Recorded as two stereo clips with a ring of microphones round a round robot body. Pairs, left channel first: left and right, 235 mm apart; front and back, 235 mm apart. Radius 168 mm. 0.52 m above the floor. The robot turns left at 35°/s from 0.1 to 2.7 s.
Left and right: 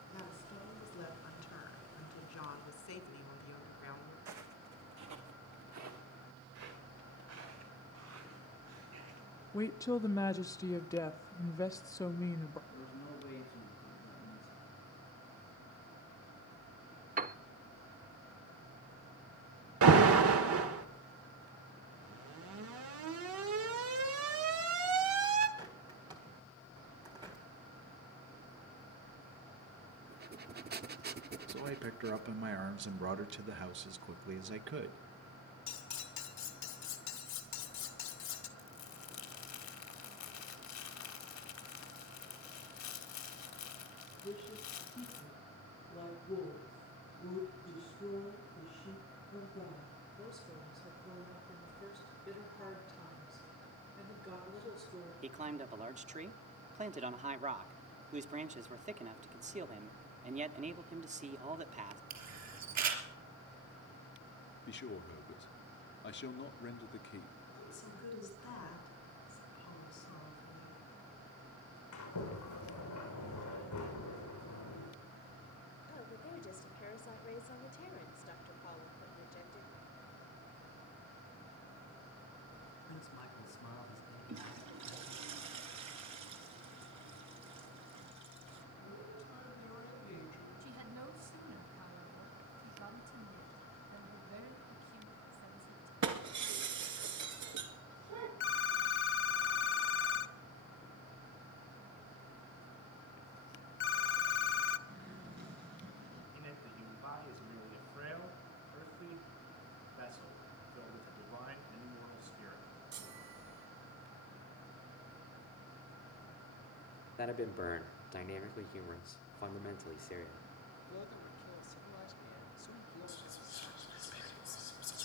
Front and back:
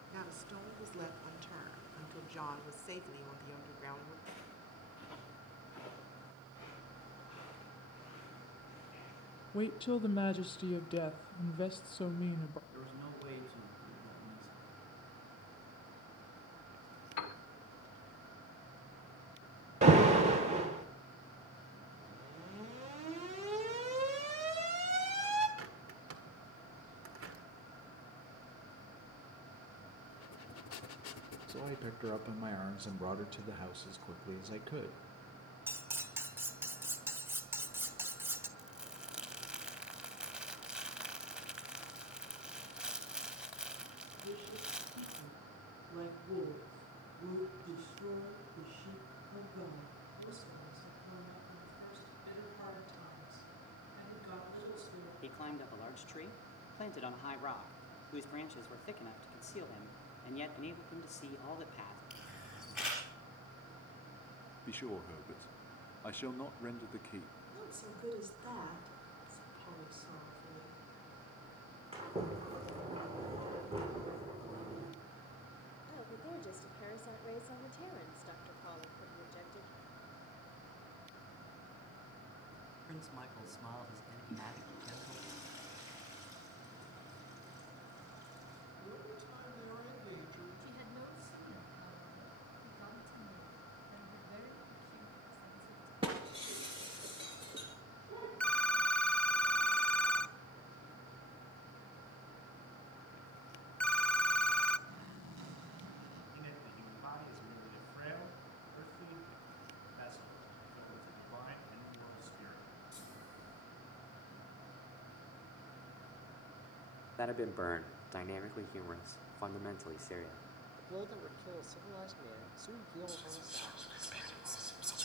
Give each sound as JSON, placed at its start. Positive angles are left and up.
{"t": 0.1, "sound": "a woman speaking", "azimuth_deg": 170, "distance_m": 2.0}
{"t": 4.2, "sound": "footsteps", "azimuth_deg": -110, "distance_m": 1.6}
{"t": 9.5, "sound": "a woman speaking", "azimuth_deg": 35, "distance_m": 0.6}
{"t": 12.7, "sound": "a man speaking", "azimuth_deg": 150, "distance_m": 4.5}
{"t": 17.2, "sound": "a piano", "azimuth_deg": -30, "distance_m": 0.8}
{"t": 19.8, "sound": "an alarm", "azimuth_deg": -115, "distance_m": 1.1}
{"t": 25.6, "sound": "a bird", "azimuth_deg": -165, "distance_m": 1.8}
{"t": 30.1, "sound": "breathing", "azimuth_deg": -40, "distance_m": 0.8}
{"t": 31.5, "sound": "a man speaking", "azimuth_deg": -115, "distance_m": 1.0}
{"t": 35.7, "sound": "cutlery clinking", "azimuth_deg": 100, "distance_m": 2.0}
{"t": 38.6, "sound": "crumpling", "azimuth_deg": 95, "distance_m": 2.5}
{"t": 44.2, "sound": "a woman speaking", "azimuth_deg": 165, "distance_m": 6.5}
{"t": 50.2, "sound": "a woman speaking", "azimuth_deg": -155, "distance_m": 9.5}
{"t": 55.2, "sound": "a man speaking", "azimuth_deg": -50, "distance_m": 1.0}
{"t": 62.1, "sound": "a camera shutter", "azimuth_deg": -90, "distance_m": 3.5}
{"t": 64.7, "sound": "a man speaking", "azimuth_deg": 80, "distance_m": 1.1}
{"t": 67.5, "sound": "a woman speaking", "azimuth_deg": 110, "distance_m": 5.0}
{"t": 71.9, "sound": "a sliding door", "azimuth_deg": 115, "distance_m": 6.0}
{"t": 75.9, "sound": "a woman speaking", "azimuth_deg": 60, "distance_m": 1.3}
{"t": 82.9, "sound": "a man speaking", "azimuth_deg": 90, "distance_m": 3.5}
{"t": 84.3, "sound": "a toilet flushing", "azimuth_deg": -100, "distance_m": 2.5}
{"t": 88.8, "sound": "a man speaking", "azimuth_deg": 110, "distance_m": 6.0}
{"t": 90.6, "sound": "a woman speaking", "azimuth_deg": -125, "distance_m": 2.5}
{"t": 96.0, "sound": "breaking glass", "azimuth_deg": -105, "distance_m": 2.0}
{"t": 98.4, "sound": "a phone ringing", "azimuth_deg": 85, "distance_m": 0.8}
{"t": 104.9, "sound": "a zipper", "azimuth_deg": -150, "distance_m": 2.5}
{"t": 106.3, "sound": "a man speaking", "azimuth_deg": -140, "distance_m": 3.0}
{"t": 112.9, "sound": "a chime", "azimuth_deg": -100, "distance_m": 1.7}
{"t": 117.2, "sound": "a man speaking", "azimuth_deg": 75, "distance_m": 1.2}
{"t": 120.8, "sound": "a man speaking", "azimuth_deg": 105, "distance_m": 1.3}
{"t": 123.1, "sound": "whispering", "azimuth_deg": 95, "distance_m": 4.0}